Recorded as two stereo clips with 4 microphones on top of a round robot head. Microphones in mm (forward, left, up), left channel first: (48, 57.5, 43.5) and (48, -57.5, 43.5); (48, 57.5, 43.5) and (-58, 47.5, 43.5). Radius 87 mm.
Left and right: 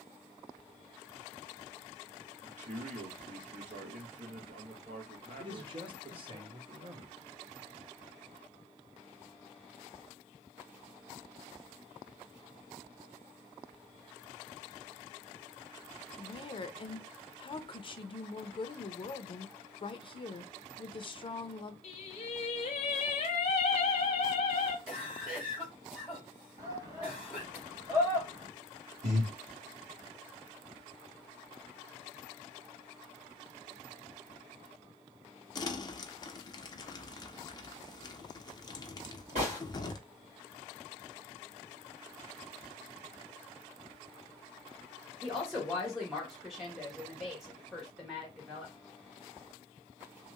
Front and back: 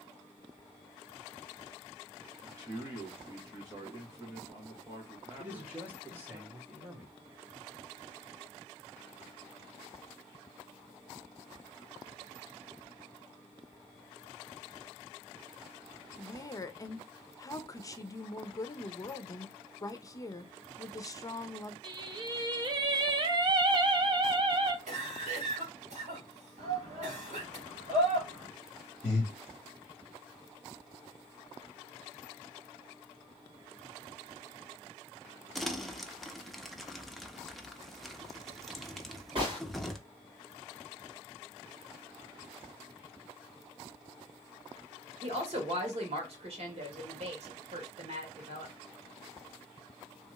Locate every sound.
2.4 s a man speaking: 105° right, 1.3 m
5.4 s a man speaking: 105° right, 1.0 m
16.2 s a woman speaking: 60° left, 0.6 m
21.8 s singing: 140° left, 0.5 m
24.9 s a cough: 175° right, 1.7 m
26.6 s a shout: 155° right, 1.7 m
29.0 s breathing: 75° right, 1.6 m
35.5 s crumpling: 95° left, 0.7 m
39.4 s a gunshot: 120° right, 1.8 m
45.2 s a woman speaking: straight behind, 1.4 m